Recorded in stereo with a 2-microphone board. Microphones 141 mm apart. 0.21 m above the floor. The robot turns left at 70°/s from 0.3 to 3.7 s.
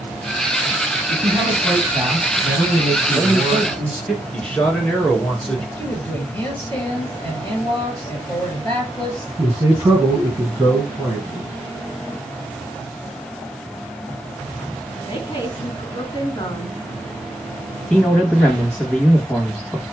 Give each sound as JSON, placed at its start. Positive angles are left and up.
{"t": 1.1, "sound": "a man speaking", "side_deg": 5, "distance_m": 1.4}
{"t": 3.1, "sound": "a man speaking", "azimuth_deg": -150, "distance_m": 2.5}
{"t": 5.8, "sound": "a woman speaking", "side_deg": 15, "distance_m": 3.5}
{"t": 9.4, "sound": "a man speaking", "side_deg": -10, "distance_m": 3.0}
{"t": 15.1, "sound": "a woman speaking", "side_deg": 35, "distance_m": 1.7}
{"t": 17.9, "sound": "a man speaking", "side_deg": 10, "distance_m": 1.0}